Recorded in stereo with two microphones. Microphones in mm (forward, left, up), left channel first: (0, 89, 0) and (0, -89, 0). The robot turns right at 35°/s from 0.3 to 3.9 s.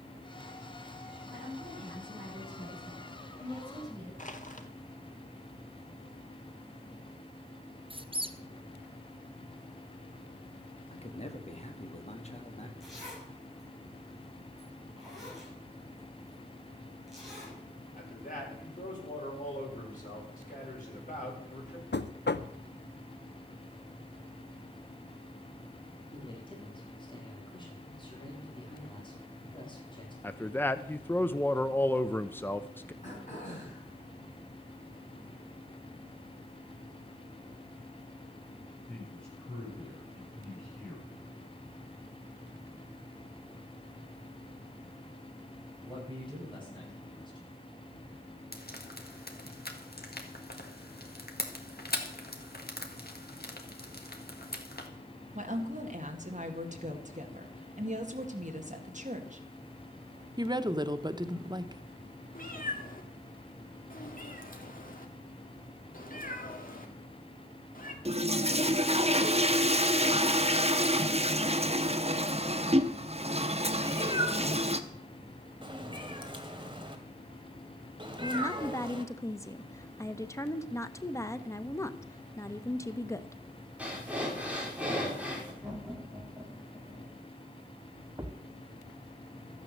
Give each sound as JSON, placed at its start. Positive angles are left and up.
{"t": 1.3, "sound": "a woman speaking", "azimuth_deg": 90, "distance_m": 9.5}
{"t": 4.2, "sound": "crushing", "side_deg": 45, "distance_m": 1.3}
{"t": 7.9, "sound": "a squeak", "side_deg": -30, "distance_m": 0.8}
{"t": 10.9, "sound": "a man speaking", "side_deg": 35, "distance_m": 1.7}
{"t": 12.8, "sound": "a zipper", "side_deg": 0, "distance_m": 7.0}
{"t": 17.9, "sound": "a man speaking", "side_deg": 45, "distance_m": 5.5}
{"t": 21.9, "sound": "knocking", "side_deg": 75, "distance_m": 0.6}
{"t": 26.1, "sound": "a man speaking", "side_deg": 25, "distance_m": 3.5}
{"t": 30.2, "sound": "a man speaking", "side_deg": 10, "distance_m": 0.6}
{"t": 33.0, "sound": "throat clearing", "side_deg": 40, "distance_m": 5.0}
{"t": 38.9, "sound": "a man speaking", "side_deg": 5, "distance_m": 9.5}
{"t": 45.8, "sound": "a man speaking", "side_deg": 25, "distance_m": 8.0}
{"t": 48.5, "sound": "frying", "side_deg": 60, "distance_m": 1.8}
{"t": 55.4, "sound": "a woman speaking", "side_deg": -45, "distance_m": 2.0}
{"t": 60.4, "sound": "a woman speaking", "side_deg": -25, "distance_m": 0.9}
{"t": 62.4, "sound": "a cat meowing", "side_deg": 50, "distance_m": 1.9}
{"t": 68.0, "sound": "a toilet flushing", "side_deg": -35, "distance_m": 0.9}
{"t": 73.8, "sound": "a cat meowing", "side_deg": -25, "distance_m": 1.6}
{"t": 78.2, "sound": "a woman speaking", "side_deg": 15, "distance_m": 0.8}
{"t": 83.8, "sound": "breathing", "side_deg": -5, "distance_m": 4.0}
{"t": 85.6, "sound": "laughter", "side_deg": -5, "distance_m": 4.0}
{"t": 88.2, "sound": "a thud", "side_deg": -20, "distance_m": 0.8}